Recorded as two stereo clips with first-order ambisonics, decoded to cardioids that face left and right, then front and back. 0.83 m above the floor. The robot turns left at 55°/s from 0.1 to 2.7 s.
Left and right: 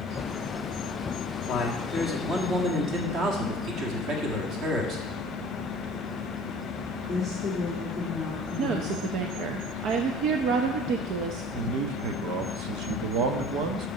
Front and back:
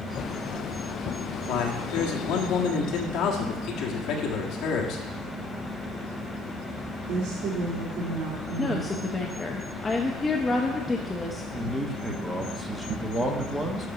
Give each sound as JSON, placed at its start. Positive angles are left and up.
{"t": 1.5, "sound": "a man speaking", "azimuth_deg": 25, "distance_m": 1.8}
{"t": 7.1, "sound": "a woman speaking", "azimuth_deg": 180, "distance_m": 2.5}
{"t": 8.6, "sound": "a woman speaking", "azimuth_deg": -80, "distance_m": 0.7}
{"t": 11.5, "sound": "a man speaking", "azimuth_deg": -100, "distance_m": 1.1}